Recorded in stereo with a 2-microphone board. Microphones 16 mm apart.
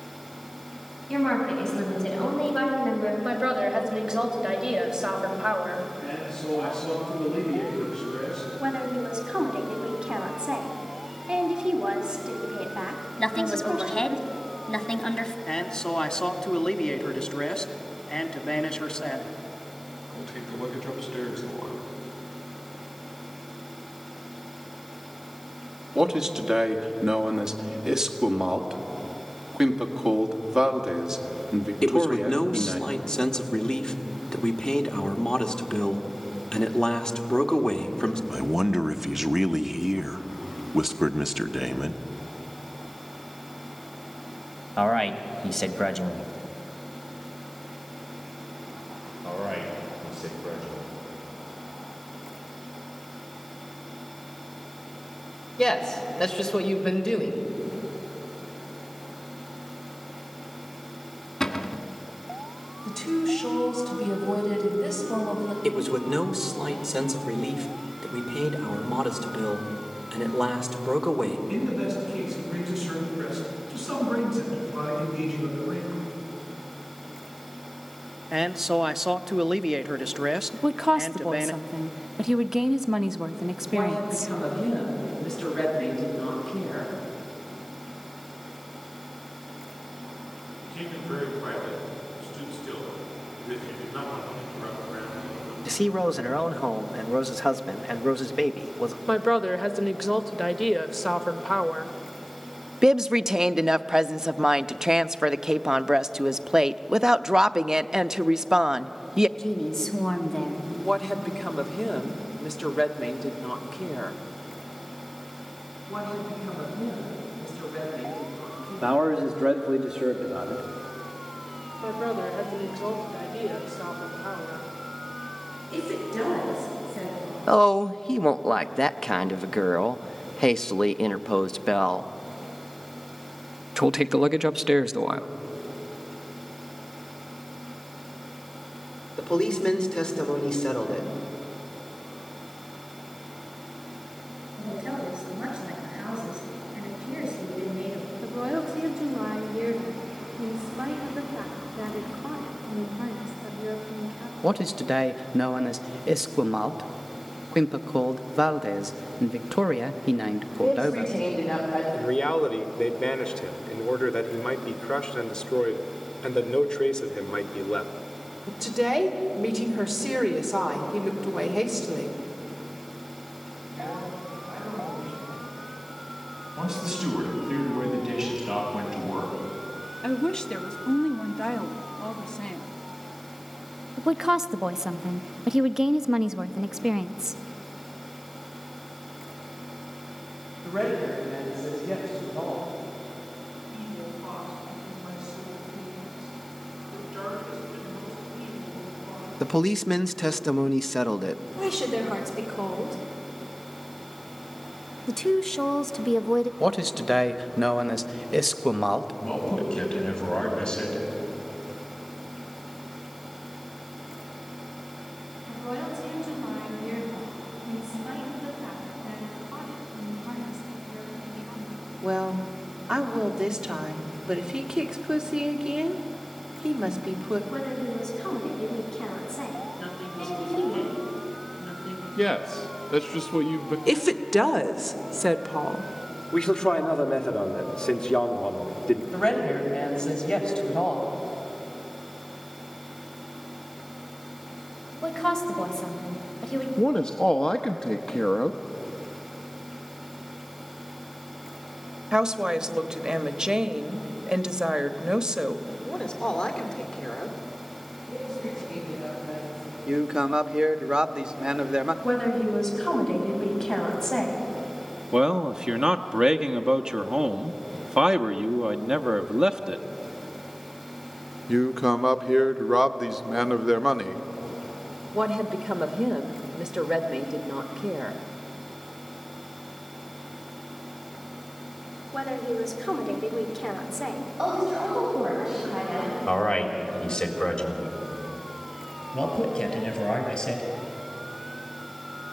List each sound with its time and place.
1.1 s a woman speaking: 40° left (ahead or behind), 5.5 m; by 3.1 s 45° left (ahead or behind), 4.5 m
3.2 s a woman speaking: 50° right (ahead or behind), 4 m
6.0 s a man speaking: 30° left (ahead or behind), 9.5 m
8.6 s a woman speaking: 75° right (ahead or behind), 2.0 m
13.2 s a woman speaking: 50° left (ahead or behind), 1.4 m
15.5 s a man speaking: 55° left (ahead or behind), 1.8 m
20.1 s a man speaking: 20° left (ahead or behind), 5.5 m
25.9 s a man speaking: 40° right (ahead or behind), 1.9 m
31.8 s a man speaking: 60° left (ahead or behind), 1.6 m
38.3 s a man speaking: 20° right (ahead or behind), 0.8 m
44.8 s a man speaking: 20° left (ahead or behind), 1.2 m
49.2 s a man speaking: 25° right (ahead or behind), 3 m
55.6 s a man speaking: 40° left (ahead or behind), 3 m
61.4 s a cupboard door: 45° left (ahead or behind), 1.3 m
62.9 s a woman speaking: 20° left (ahead or behind), 4 m
65.6 s a man speaking: 25° right (ahead or behind), 2 m
71.5 s a man speaking: 15° right (ahead or behind), 9.5 m
78.3 s a man speaking: 20° right (ahead or behind), 0.5 m
80.5 s a woman speaking: 25° right (ahead or behind), 0.7 m
83.7 s a woman speaking: 25° left (ahead or behind), 9 m
90.6 s a man speaking: 15° left (ahead or behind), 9 m
95.7 s a man speaking: centre (ahead or behind), 0.9 m
99.1 s a woman speaking: centre (ahead or behind), 1.0 m
102.8 s a woman speaking: 35° right (ahead or behind), 0.5 m
109.4 s a woman speaking: 30° left (ahead or behind), 1.7 m
110.8 s a woman speaking: 5° left (ahead or behind), 1.9 m
115.9 s a woman speaking: 35° left (ahead or behind), 7 m
118.8 s a man speaking: 60° right (ahead or behind), 1.2 m
121.8 s a woman speaking: 10° left (ahead or behind), 2 m
125.7 s a woman speaking: 5° right (ahead or behind), 10 m
127.5 s a woman speaking: 30° left (ahead or behind), 0.6 m
133.8 s a man speaking: 25° right (ahead or behind), 0.6 m
139.2 s a man speaking: 70° left (ahead or behind), 3 m
144.6 s a woman speaking: 80° right, 6 m
148.2 s a woman speaking: 60° right (ahead or behind), 2.0 m
154.4 s a man speaking: 15° right (ahead or behind), 0.6 m
160.6 s a woman speaking: 60° left (ahead or behind), 2.5 m
161.9 s a man speaking: 70° left (ahead or behind), 1.5 m
168.5 s a woman speaking: 10° right (ahead or behind), 2.5 m
173.7 s a man speaking: 55° right (ahead or behind), 7 m
176.6 s a man speaking: 35° right (ahead or behind), 4.5 m
180.0 s a woman speaking: 55° left (ahead or behind), 1.3 m
184.0 s a woman speaking: 35° right (ahead or behind), 0.5 m
190.6 s a woman speaking: 15° left (ahead or behind), 4.5 m
193.7 s a woman speaking: 50° right (ahead or behind), 9.5 m
199.4 s a man speaking: 10° left (ahead or behind), 0.5 m
201.6 s a woman speaking: 20° right (ahead or behind), 2.5 m
205.1 s a woman speaking: 20° left (ahead or behind), 0.6 m
206.6 s a man speaking: centre (ahead or behind), 0.9 m
209.2 s a man speaking: 80° left, 7 m
215.5 s a woman speaking: 25° right (ahead or behind), 8 m
222.0 s a woman speaking: 55° right (ahead or behind), 1.8 m
227.5 s a woman speaking: 40° left (ahead or behind), 6.5 m
229.8 s a woman speaking: 25° left (ahead or behind), 8.5 m
232.2 s a man speaking: 20° left (ahead or behind), 0.8 m
233.9 s a woman speaking: 5° left (ahead or behind), 0.9 m
236.3 s a man speaking: 60° left (ahead or behind), 1.7 m
239.1 s a woman speaking: 80° left, 5 m
244.9 s a woman speaking: 40° left (ahead or behind), 3.5 m
246.8 s a man speaking: 55° left (ahead or behind), 0.8 m
252.1 s a woman speaking: 55° right (ahead or behind), 1.1 m
255.8 s a man speaking: 70° left (ahead or behind), 2.5 m
258.1 s a woman speaking: 5° left (ahead or behind), 9.5 m
259.9 s a man speaking: 60° right (ahead or behind), 0.9 m
262.0 s a woman speaking: 30° left (ahead or behind), 5 m
265.1 s a man speaking: 60° right (ahead or behind), 0.7 m
271.5 s a man speaking: 15° right (ahead or behind), 0.7 m
275.1 s a woman speaking: 50° right (ahead or behind), 1.1 m
282.1 s a woman speaking: 10° left (ahead or behind), 3 m
284.4 s a woman speaking: 30° right (ahead or behind), 6 m
286.3 s a man speaking: 75° left (ahead or behind), 3.5 m
289.1 s a man speaking: 75° left (ahead or behind), 5 m